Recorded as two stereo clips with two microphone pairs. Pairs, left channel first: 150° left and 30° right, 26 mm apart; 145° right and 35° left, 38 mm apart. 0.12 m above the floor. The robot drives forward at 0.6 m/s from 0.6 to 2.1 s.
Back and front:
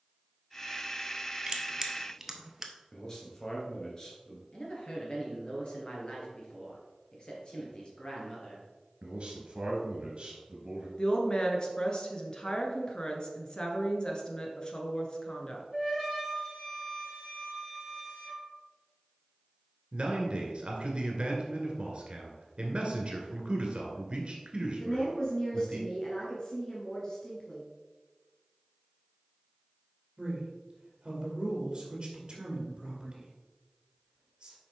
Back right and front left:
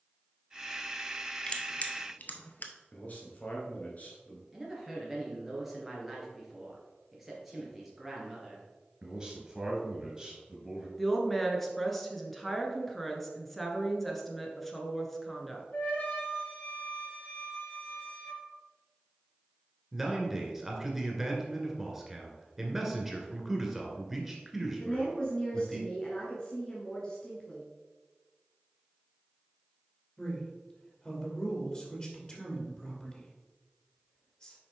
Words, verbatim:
In less than five minutes. I never heard of any Lois in my life before, except Timothy's grandmother. In less than five minutes, the boat had... The old man expressed his entire concurrence in Savareen's estimate of Shuttleworth's conduct. Nine days after the abandonment of Moscow, a messenger from Kutuzov reached Petersburg. The man was nearest the... to me, and I could see him more distinctly. three. Of the rules which determine property.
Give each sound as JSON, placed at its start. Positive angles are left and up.
{"t": 1.5, "sound": "crushing", "azimuth_deg": -85, "distance_m": 0.9}
{"t": 2.9, "sound": "a man speaking", "azimuth_deg": -165, "distance_m": 2.5}
{"t": 4.5, "sound": "a woman speaking", "azimuth_deg": 120, "distance_m": 2.5}
{"t": 9.0, "sound": "a man speaking", "azimuth_deg": -30, "distance_m": 2.0}
{"t": 11.0, "sound": "a woman speaking", "azimuth_deg": 135, "distance_m": 1.3}
{"t": 15.7, "sound": "a flute", "azimuth_deg": -145, "distance_m": 2.5}
{"t": 19.9, "sound": "a man speaking", "azimuth_deg": -45, "distance_m": 1.7}
{"t": 24.8, "sound": "a woman speaking", "azimuth_deg": 165, "distance_m": 1.5}
{"t": 30.2, "sound": "a man speaking", "azimuth_deg": -85, "distance_m": 3.0}